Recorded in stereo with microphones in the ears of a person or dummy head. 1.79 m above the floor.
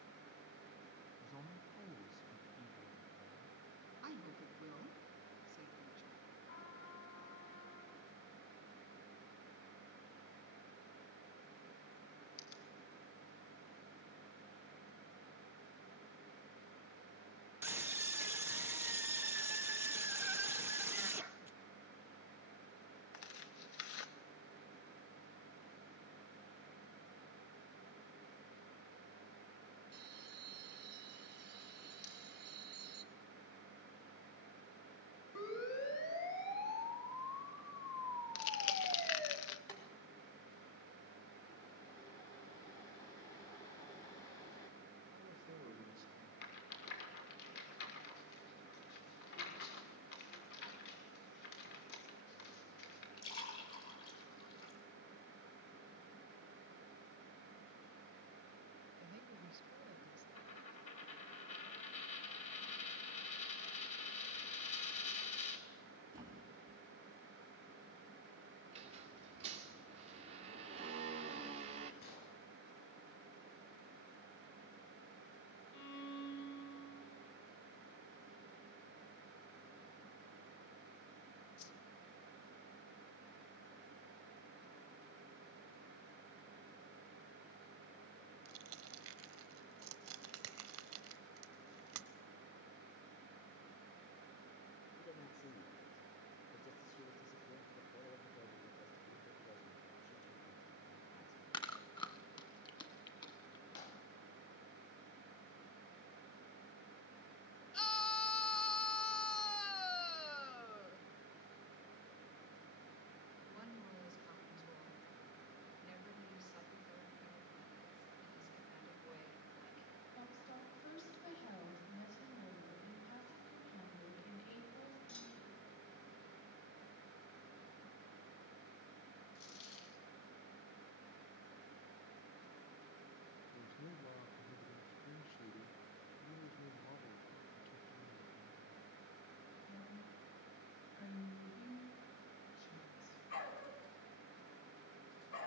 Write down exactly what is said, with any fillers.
Zonder pause from either of them. I hope it will, said Rachel. But just as she was disappearing to the portal of the building that was to be her prison, she turned into Oh! One rule is common to all of them. Never use psychotherapeutic methods in a schematic way like Comstock first beheld Netta Miller in passing through Hamburg in April. There is no law prohibiting spring shooting, and there is no model law protecting mountain biking. Kelly, are you leaving? She asked.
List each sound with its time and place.
1.2 s a man speaking: centre (ahead or behind), 1.0 m
4.0 s a woman speaking: 60° right (ahead or behind), 2.5 m
6.5 s a trumpet: 65° left (ahead or behind), 9.5 m
12.4 s a finger snap: 50° left (ahead or behind), 3 m
17.6 s a scream: 10° right (ahead or behind), 1.1 m
23.1 s tearing paper: 70° left (ahead or behind), 1.4 m
29.9 s a bell: 55° right (ahead or behind), 1.0 m
32.0 s breaking glass: 75° left (ahead or behind), 6.5 m
35.4 s a siren: 85° left, 6.5 m; by 39.4 s 75° left (ahead or behind), 5 m
38.4 s crushing: 75° left (ahead or behind), 1.1 m
39.7 s boiling: 15° left (ahead or behind), 5.5 m
45.1 s a man speaking: 50° right (ahead or behind), 2.5 m
46.4 s a rattle: 60° left (ahead or behind), 6 m
53.2 s a splash: 25° left (ahead or behind), 5.5 m
59.0 s a woman speaking: 55° right (ahead or behind), 1.9 m
60.4 s a dropped coin: 35° left (ahead or behind), 2.5 m
66.1 s a thud: 20° right (ahead or behind), 3 m
68.7 s a squeak: 30° right (ahead or behind), 3 m
72.0 s an explosion: 55° left (ahead or behind), 10 m
75.7 s a violin: 65° left (ahead or behind), 2 m
81.6 s a whoosh: 75° left (ahead or behind), 0.9 m
88.5 s crushing: 75° right (ahead or behind), 0.9 m
95.0 s a man speaking: 40° left (ahead or behind), 1.6 m
101.5 s chewing: 25° left (ahead or behind), 1.6 m
103.8 s an explosion: 40° left (ahead or behind), 3 m
107.7 s a scream: 5° left (ahead or behind), 1.5 m
113.4 s a woman speaking: centre (ahead or behind), 7 m
120.2 s a woman speaking: 40° left (ahead or behind), 10 m
125.1 s a clunk: 10° left (ahead or behind), 0.6 m
129.3 s a dropped coin: 60° left (ahead or behind), 2.5 m
133.5 s a man speaking: 50° left (ahead or behind), 1.2 m
139.7 s a woman speaking: 65° left (ahead or behind), 9 m
143.3 s a dog barking: 60° left (ahead or behind), 2.5 m